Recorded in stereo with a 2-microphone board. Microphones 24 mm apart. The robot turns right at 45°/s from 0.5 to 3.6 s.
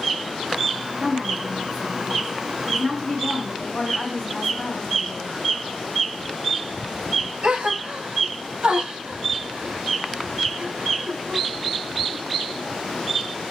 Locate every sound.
1.0 s a woman speaking: 65° right, 2.5 m; by 5.3 s 55° left, 2.5 m
7.4 s a gasp: 45° right (ahead or behind), 0.5 m